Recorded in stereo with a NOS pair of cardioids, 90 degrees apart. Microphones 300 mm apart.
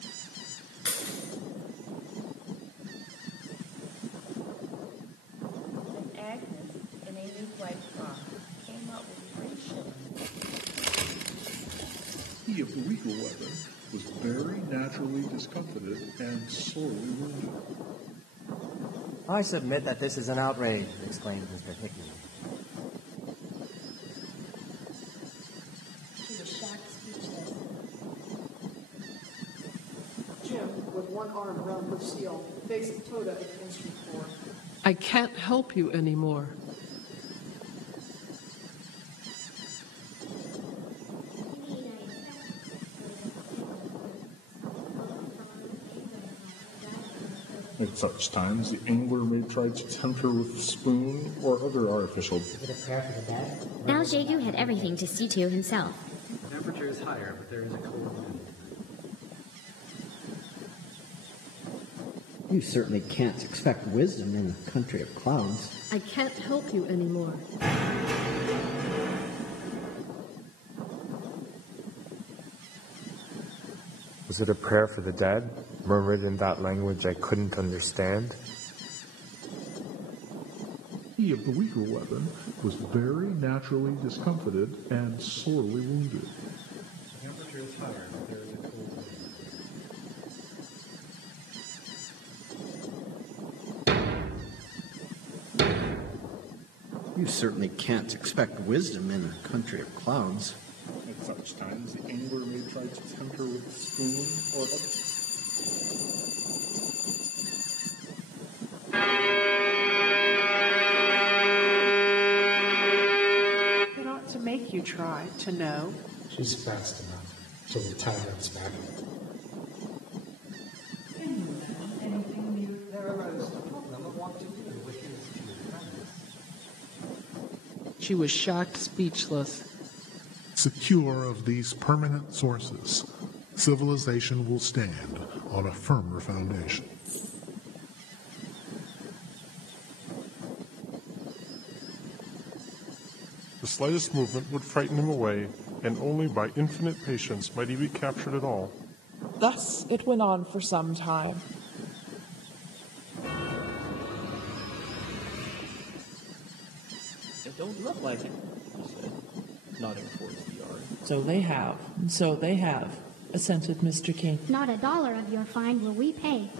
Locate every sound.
0.8 s breaking glass: 45° left, 7 m
5.9 s a woman speaking: 5° left, 6.5 m
10.2 s a crack: 30° right, 3 m
12.5 s a man speaking: 30° right, 2 m
19.3 s a man speaking: 10° left, 1.6 m
26.2 s a woman speaking: 20° left, 7.5 m
30.4 s a woman speaking: straight ahead, 6 m
34.9 s a woman speaking: 65° left, 0.8 m
41.5 s a woman speaking: 40° left, 5 m
47.8 s a man speaking: 20° left, 1.8 m
52.5 s a man speaking: 25° left, 4.5 m
53.9 s a woman speaking: 40° left, 1.4 m
56.4 s a man speaking: 45° left, 4.5 m
62.5 s a man speaking: 30° left, 1.2 m
65.9 s a woman speaking: 45° left, 1.3 m
67.6 s knocking: straight ahead, 4.5 m
74.3 s a man speaking: 10° right, 0.9 m
81.2 s a man speaking: 55° right, 1.1 m
87.1 s a man speaking: 25° left, 5.5 m
93.9 s a thud: 35° right, 1.8 m
97.2 s a man speaking: 45° right, 1.5 m
101.1 s a man speaking: 25° right, 2 m
103.8 s a bell: 70° left, 1.7 m
108.9 s a violin: 5° left, 1.6 m
114.0 s a woman speaking: 5° right, 2.5 m
116.3 s a man speaking: 15° left, 5.5 m
121.2 s a woman speaking: 25° left, 7.5 m
122.9 s a man speaking: 5° left, 7.5 m
128.0 s a woman speaking: 5° left, 0.6 m
130.6 s a man speaking: 40° left, 0.8 m
137.0 s a dropped coin: 25° left, 4.5 m
143.6 s a man speaking: 5° left, 0.7 m
149.4 s a woman speaking: 20° right, 0.8 m
153.2 s a chime: 60° left, 6.5 m
157.4 s a man speaking: 20° right, 2.0 m
161.1 s a woman speaking: 25° right, 1.5 m
164.5 s a woman speaking: 60° right, 0.8 m